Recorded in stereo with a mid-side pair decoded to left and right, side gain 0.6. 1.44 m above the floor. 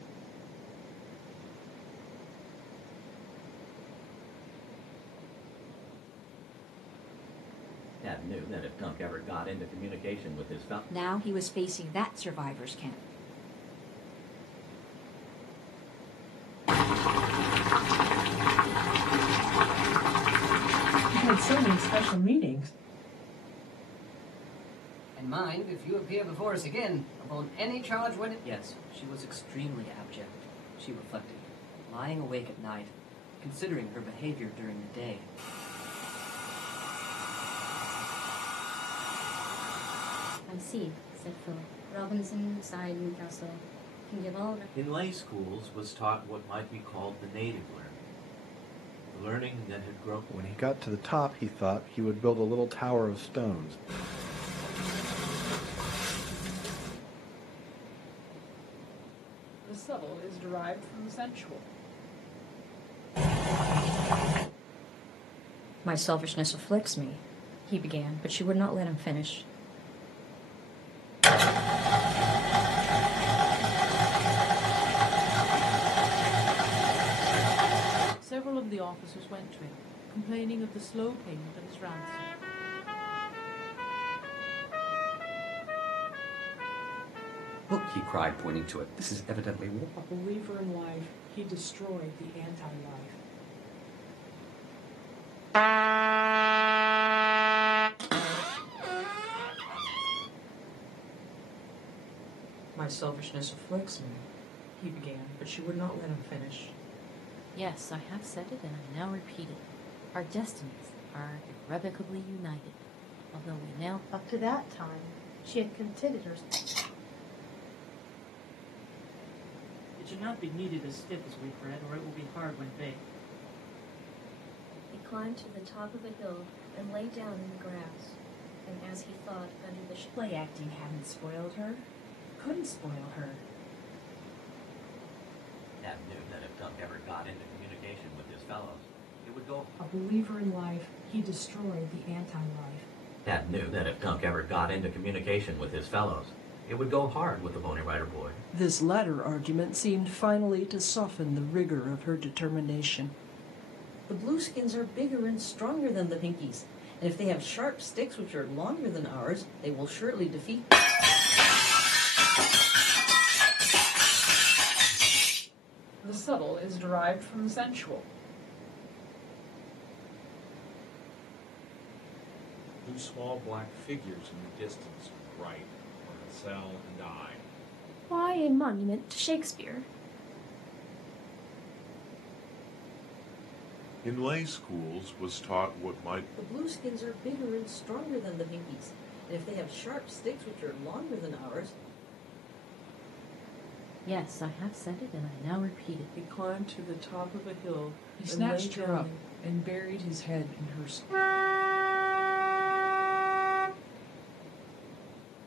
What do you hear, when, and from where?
8.0 s a man speaking: 10° right, 0.9 m
10.9 s a woman speaking: 5° left, 0.7 m
16.7 s boiling: 65° left, 0.6 m
21.1 s a woman speaking: 15° left, 1.4 m
25.2 s a man speaking: 10° right, 1.6 m
28.4 s a man speaking: 30° left, 0.9 m
35.4 s a hair dryer: 40° left, 1.5 m
40.5 s a woman speaking: 25° left, 0.9 m
44.8 s a man speaking: 60° right, 0.9 m
50.3 s a man speaking: 10° right, 0.5 m
53.9 s breathing: 15° left, 1.3 m
59.6 s a woman speaking: 25° left, 1.1 m
63.2 s boiling: 20° right, 1.7 m
65.8 s a woman speaking: 20° right, 0.6 m
71.2 s a drill: 15° right, 1.6 m
78.2 s a woman speaking: 15° left, 0.8 m
81.9 s a trumpet: 30° left, 0.8 m
87.7 s a man speaking: 40° right, 0.7 m
90.0 s a woman speaking: 40° right, 1.0 m
95.5 s a trumpet: 15° right, 0.7 m
98.0 s a cupboard door: 50° right, 0.5 m
102.8 s a woman speaking: 60° right, 1.0 m
107.6 s a woman speaking: 10° left, 0.6 m
114.1 s a woman speaking: 55° left, 1.0 m
116.5 s tape being pulled: 20° right, 1.7 m
120.0 s a man speaking: 5° right, 1.2 m
124.9 s a woman speaking: straight ahead, 1.4 m
130.2 s a woman speaking: 25° left, 0.9 m
135.8 s a man speaking: 50° left, 1.2 m
139.8 s a woman speaking: 20° right, 1.7 m
143.3 s a man speaking: 20° right, 1.5 m
148.5 s a woman speaking: 45° left, 0.6 m
154.1 s a woman speaking: 30° left, 1.4 m
160.7 s breaking glass: 30° left, 1.5 m
166.0 s a woman speaking: 50° right, 1.1 m
172.8 s a man speaking: 10° left, 1.3 m
178.1 s a woman speaking: 15° right, 0.7 m
184.0 s a man speaking: straight ahead, 0.7 m
186.4 s a woman speaking: 45° left, 1.1 m
194.1 s a woman speaking: 5° left, 0.5 m
196.2 s a woman speaking: 20° right, 0.8 m
198.2 s a woman speaking: 15° left, 0.9 m
201.1 s a flute: 30° right, 0.9 m